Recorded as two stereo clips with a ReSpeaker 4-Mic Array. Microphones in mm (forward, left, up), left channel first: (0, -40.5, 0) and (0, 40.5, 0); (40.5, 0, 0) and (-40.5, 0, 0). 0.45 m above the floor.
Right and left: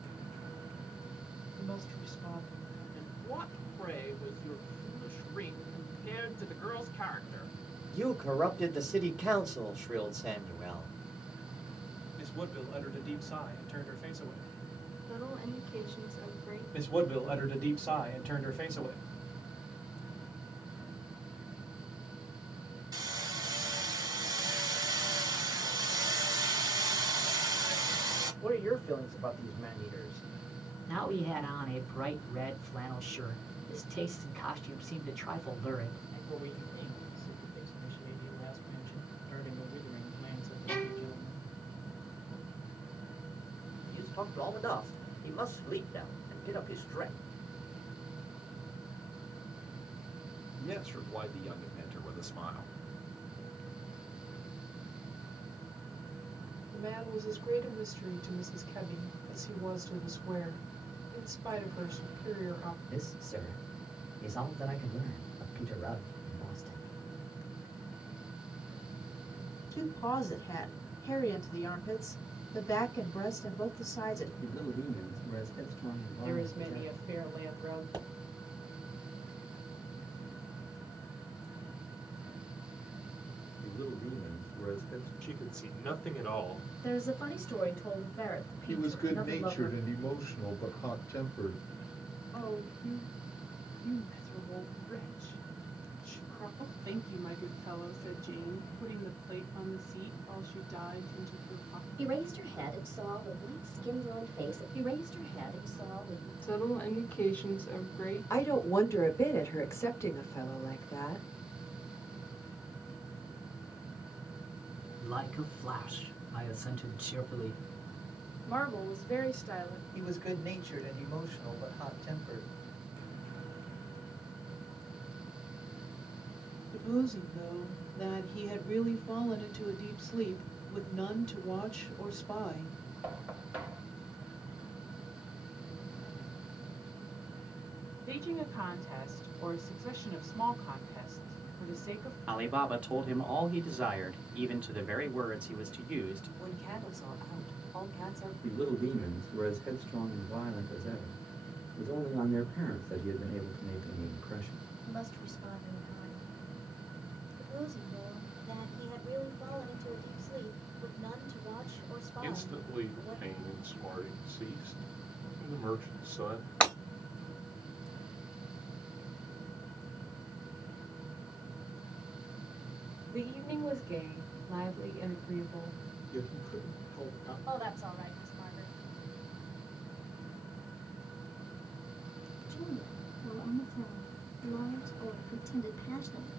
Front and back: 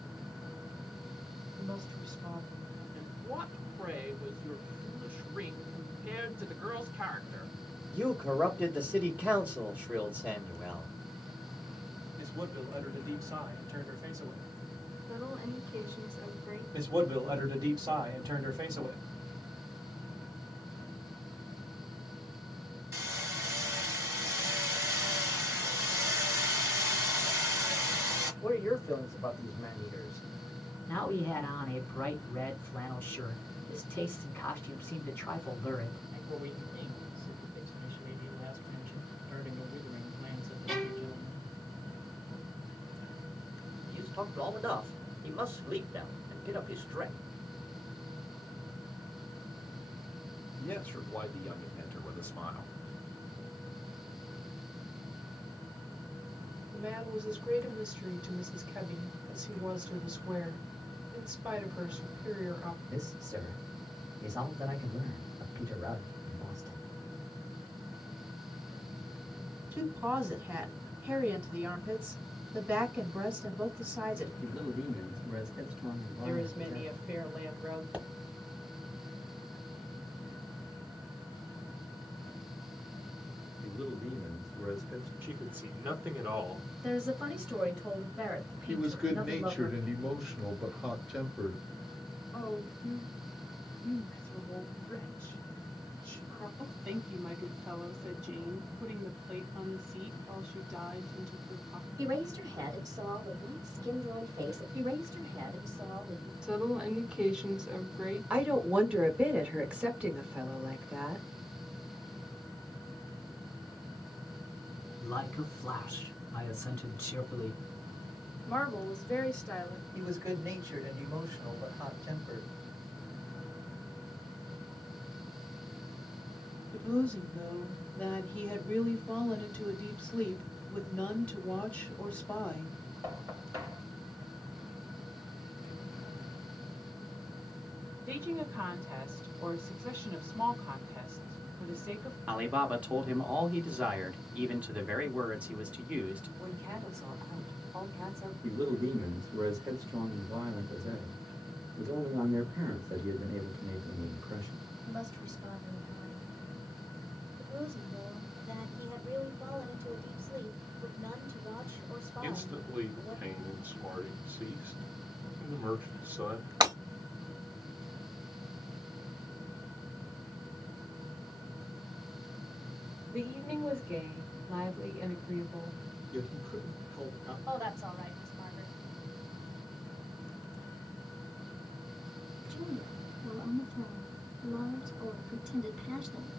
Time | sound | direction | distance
1.6 | a woman speaking | 160° left | 1.8 m
2.9 | a woman speaking | 130° right | 0.8 m
7.9 | a man speaking | 155° left | 1.2 m
12.2 | a man speaking | straight behind | 1.1 m
15.1 | a woman speaking | 150° left | 1.4 m
16.7 | a man speaking | straight behind | 1.6 m
22.9 | hammering | 125° left | 1.6 m
28.4 | a man speaking | 10° right | 0.9 m
30.9 | a man speaking | 10° right | 1.4 m
36.1 | a man speaking | 120° right | 1.2 m
40.7 | a violin | 80° right | 0.8 m
43.9 | a man speaking | 130° right | 1.2 m
50.6 | a man speaking | 20° left | 0.9 m
56.7 | a woman speaking | 115° left | 2 m
62.9 | a man speaking | 170° left | 1.2 m
69.7 | a woman speaking | 125° right | 1.5 m
74.4 | a man speaking | 105° right | 1.1 m
76.2 | a woman speaking | 115° left | 1.2 m
77.9 | a pop | 110° left | 1.0 m
83.6 | a man speaking | 90° right | 0.8 m
85.2 | a man speaking | 155° right | 0.9 m
86.8 | a woman speaking | 110° right | 1.2 m
88.7 | a man speaking | 110° right | 1.6 m
92.3 | a woman speaking | 35° right | 0.8 m
96.6 | a woman speaking | 120° left | 1.6 m
102.0 | a woman speaking | 145° left | 2.0 m
104.7 | a woman speaking | 160° left | 1.5 m
106.4 | a woman speaking | 110° right | 0.8 m
108.3 | a woman speaking | 115° right | 0.9 m
115.0 | a man speaking | 30° left | 1.4 m
118.5 | a woman speaking | 45° right | 0.7 m
119.9 | a man speaking | 140° left | 2 m
126.7 | a woman speaking | 30° right | 1.0 m
133.0 | knocking | 150° left | 1.6 m
138.1 | a woman speaking | 125° left | 1.4 m
142.3 | a man speaking | 130° left | 0.7 m
146.4 | a woman speaking | straight behind | 1.7 m
148.4 | a man speaking | 160° left | 1.1 m
154.8 | a woman speaking | 165° left | 2 m
157.4 | a woman speaking | 130° left | 1.3 m
162.2 | a man speaking | 130° left | 1.0 m
166.6 | breaking glass | 165° right | 1.3 m
173.1 | a woman speaking | 125° left | 1.7 m
176.1 | a man speaking | 105° right | 1.4 m
177.5 | a woman speaking | 135° left | 2 m
182.5 | a woman speaking | 105° right | 1.3 m